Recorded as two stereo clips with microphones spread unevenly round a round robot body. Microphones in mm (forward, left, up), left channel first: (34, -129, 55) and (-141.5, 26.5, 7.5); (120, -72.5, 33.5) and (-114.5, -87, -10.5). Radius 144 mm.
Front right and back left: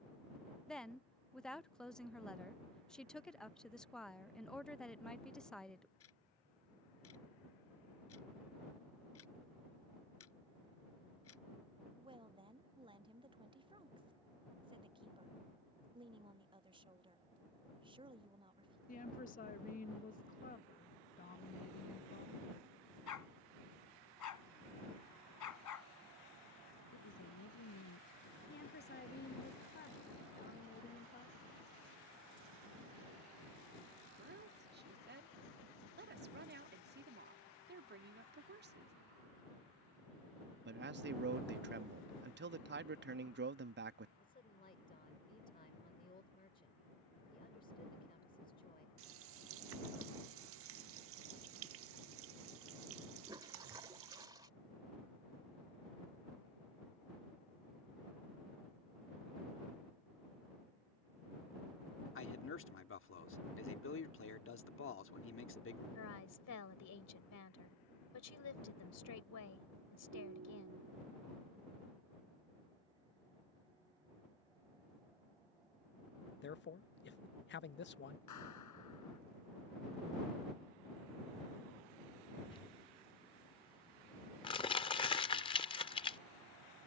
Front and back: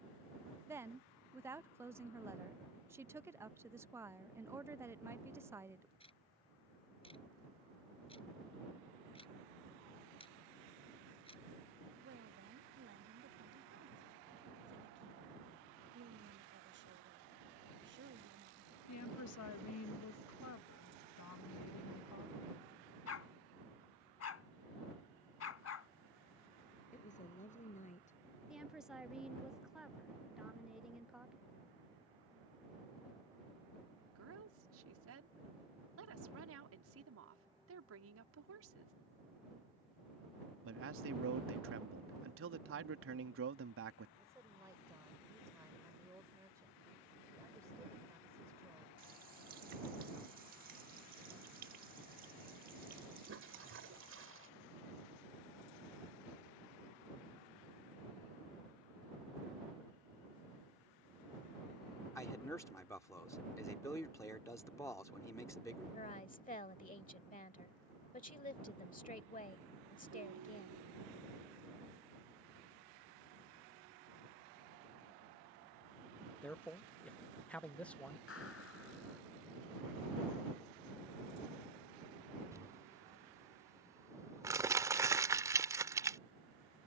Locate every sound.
0.7 s a woman speaking: 155° right
6.0 s ticking: 65° right
12.0 s a woman speaking: 160° right
18.9 s a woman speaking: 20° left
23.1 s a dog barking: 10° right
26.9 s a woman speaking: 55° right
28.5 s a woman speaking: 95° right
34.0 s a woman speaking: 175° left
40.6 s a man speaking: 165° left
44.2 s a woman speaking: 100° right
49.0 s a running tap: 135° left
53.3 s a toilet flushing: 150° right
62.1 s a man speaking: 75° right
66.0 s a woman speaking: 55° right
70.1 s a ringtone: 175° left
76.4 s a man speaking: 90° right
78.3 s a clap: 25° right
82.5 s crumpling: 90° right